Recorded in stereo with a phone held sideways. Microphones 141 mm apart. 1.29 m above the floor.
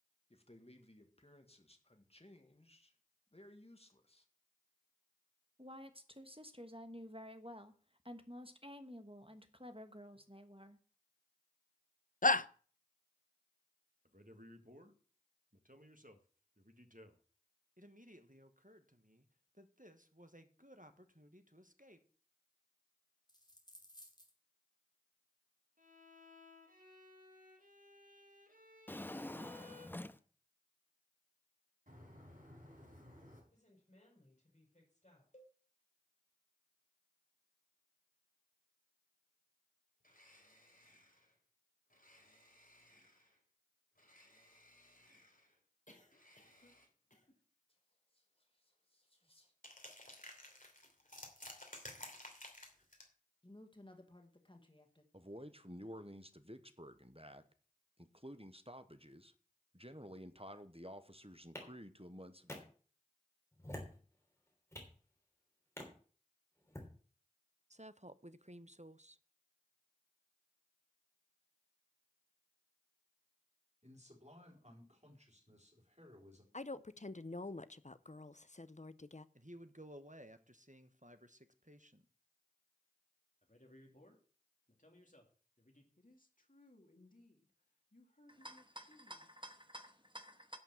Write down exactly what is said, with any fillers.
If they leave the appearances unchanged, they are useless. Wyatt's two sisters I knew very well, and most amiable and clever girls they were. Ah! I've read every report. Now tell me yourself, every detail. It immediately occurred to me that this was a good opportunity to escape. Isn't manly to be fixed up. He moved to another part of the country after... A voyage from New Orleans to Vicksburg and back, including stoppages, generally entitled the officers and crew to a month's... Serve hot with a cream sauce. In sublime unconsciousness of heroism... I don't pretend to know much about girls, said Lord de Guest. And he would go away after seeing five or six patients. I've read every report. Now tell me yourself, every detail. It is true, indeed. You heard me accused.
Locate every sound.
0.3 s a man speaking: 45° left (ahead or behind), 1.7 m
5.6 s a woman speaking: 40° right (ahead or behind), 1.3 m
12.2 s a shout: 70° left (ahead or behind), 0.6 m
14.1 s a man speaking: 75° right (ahead or behind), 1.6 m
17.8 s a man speaking: 70° right (ahead or behind), 1.3 m
23.3 s a dropped coin: 30° left (ahead or behind), 3 m
25.8 s a violin: 75° right (ahead or behind), 2 m
28.9 s a drawer: 15° left (ahead or behind), 0.6 m
31.9 s a bird: 70° right (ahead or behind), 4.5 m
33.5 s a woman speaking: 55° left (ahead or behind), 6 m
35.3 s a cowbell: 60° left (ahead or behind), 3 m
40.0 s a blender: 85° left, 5 m
45.9 s a cough: 65° left (ahead or behind), 5 m
47.7 s whispering: 45° left (ahead or behind), 5 m
49.6 s crushing: 70° left (ahead or behind), 2.5 m
53.4 s a woman speaking: 35° left (ahead or behind), 1.5 m
55.1 s a man speaking: 45° right (ahead or behind), 1.0 m
61.5 s a clap: 20° left (ahead or behind), 3.5 m
67.7 s a woman speaking: 55° right (ahead or behind), 0.6 m
73.8 s a man speaking: 55° right (ahead or behind), 3.5 m
76.5 s a woman speaking: 55° left (ahead or behind), 0.6 m
79.3 s a man speaking: 65° right (ahead or behind), 1.0 m
83.4 s a man speaking: 65° left (ahead or behind), 3 m
86.0 s a woman speaking: 75° left (ahead or behind), 2.0 m
88.3 s a rattle: 35° right (ahead or behind), 1.0 m